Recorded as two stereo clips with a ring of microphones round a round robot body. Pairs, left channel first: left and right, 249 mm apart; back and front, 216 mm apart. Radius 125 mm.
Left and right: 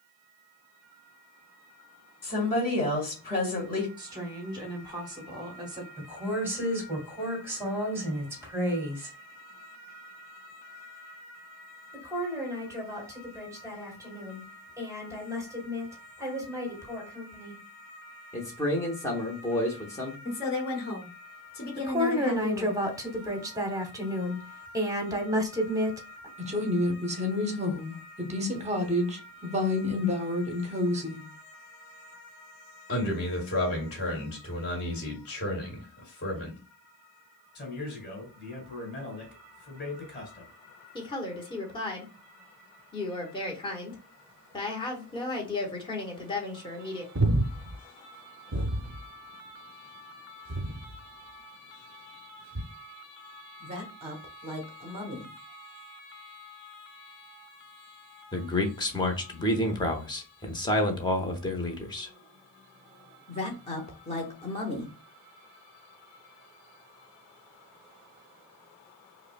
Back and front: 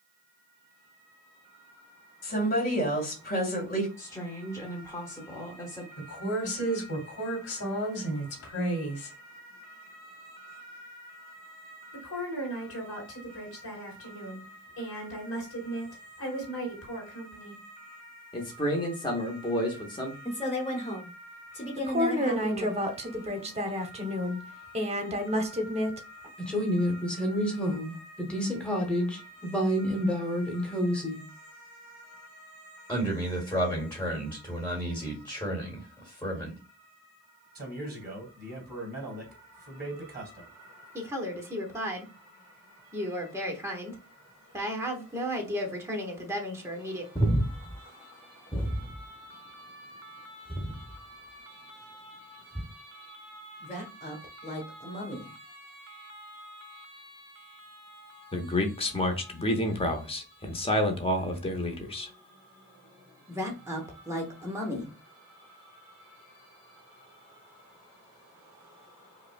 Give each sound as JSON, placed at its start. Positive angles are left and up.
{"t": 2.2, "sound": "a woman speaking", "azimuth_deg": 150, "distance_m": 1.8}
{"t": 4.0, "sound": "a woman speaking", "azimuth_deg": -130, "distance_m": 1.0}
{"t": 6.0, "sound": "a woman speaking", "azimuth_deg": -170, "distance_m": 2.5}
{"t": 11.9, "sound": "a woman speaking", "azimuth_deg": -165, "distance_m": 2.5}
{"t": 18.3, "sound": "a man speaking", "azimuth_deg": 150, "distance_m": 0.9}
{"t": 20.2, "sound": "a woman speaking", "azimuth_deg": 125, "distance_m": 1.2}
{"t": 21.8, "sound": "a woman speaking", "azimuth_deg": -25, "distance_m": 0.8}
{"t": 26.4, "sound": "a woman speaking", "azimuth_deg": -100, "distance_m": 0.9}
{"t": 32.9, "sound": "a man speaking", "azimuth_deg": 100, "distance_m": 1.7}
{"t": 37.5, "sound": "a man speaking", "azimuth_deg": 45, "distance_m": 3.0}
{"t": 41.0, "sound": "a woman speaking", "azimuth_deg": 55, "distance_m": 1.1}
{"t": 47.1, "sound": "breathing", "azimuth_deg": -105, "distance_m": 0.6}
{"t": 53.6, "sound": "a woman speaking", "azimuth_deg": -145, "distance_m": 1.5}
{"t": 58.3, "sound": "a man speaking", "azimuth_deg": 145, "distance_m": 0.8}
{"t": 63.3, "sound": "a woman speaking", "azimuth_deg": 65, "distance_m": 0.9}